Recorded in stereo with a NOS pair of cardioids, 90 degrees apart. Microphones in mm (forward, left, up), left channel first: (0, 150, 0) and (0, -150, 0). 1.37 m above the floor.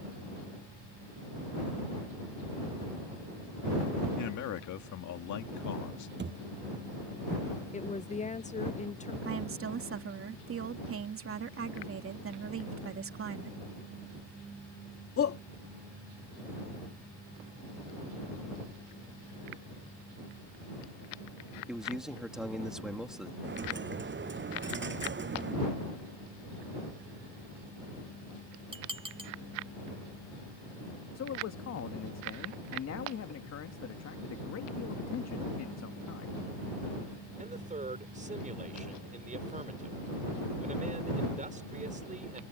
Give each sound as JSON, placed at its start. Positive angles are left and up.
{"t": 4.2, "sound": "a man speaking", "azimuth_deg": 70}
{"t": 6.2, "sound": "a thud", "azimuth_deg": -35}
{"t": 7.7, "sound": "a woman speaking", "azimuth_deg": 25}
{"t": 9.2, "sound": "a woman speaking", "azimuth_deg": -45}
{"t": 15.2, "sound": "a shout", "azimuth_deg": 45}
{"t": 21.7, "sound": "a man speaking", "azimuth_deg": 0}
{"t": 23.4, "sound": "a dropped coin", "azimuth_deg": -40}
{"t": 28.7, "sound": "dishes clattering", "azimuth_deg": -20}
{"t": 31.1, "sound": "a man speaking", "azimuth_deg": 55}
{"t": 37.4, "sound": "a man speaking", "azimuth_deg": -25}